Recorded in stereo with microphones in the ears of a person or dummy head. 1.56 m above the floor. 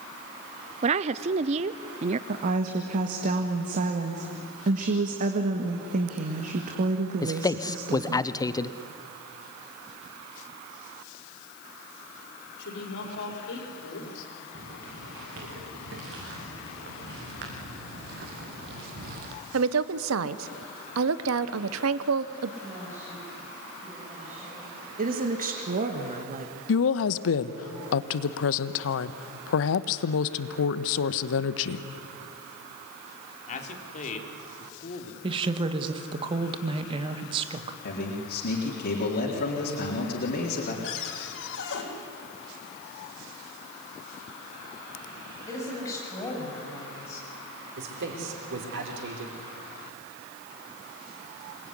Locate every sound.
0.8 s a woman speaking: 30° right (ahead or behind), 0.6 m
2.3 s a woman speaking: 50° right (ahead or behind), 1.6 m
7.2 s a man speaking: 20° left (ahead or behind), 0.8 m
12.6 s a woman speaking: 70° left (ahead or behind), 4.5 m
14.6 s footsteps: 65° right (ahead or behind), 9 m; by 19.4 s 50° right (ahead or behind), 3 m
19.5 s a woman speaking: 80° right, 1.1 m
22.6 s a woman speaking: 10° right (ahead or behind), 8.5 m
25.0 s a woman speaking: 45° right (ahead or behind), 2 m
26.7 s a woman speaking: 70° left (ahead or behind), 1.1 m
33.5 s a man speaking: 40° left (ahead or behind), 4 m
35.2 s a woman speaking: 30° right (ahead or behind), 1.8 m
37.8 s a man speaking: 50° left (ahead or behind), 3.5 m
40.8 s a cupboard door: 70° left (ahead or behind), 4.5 m
45.5 s a woman speaking: 20° left (ahead or behind), 7.5 m
47.8 s a man speaking: 65° right (ahead or behind), 4.5 m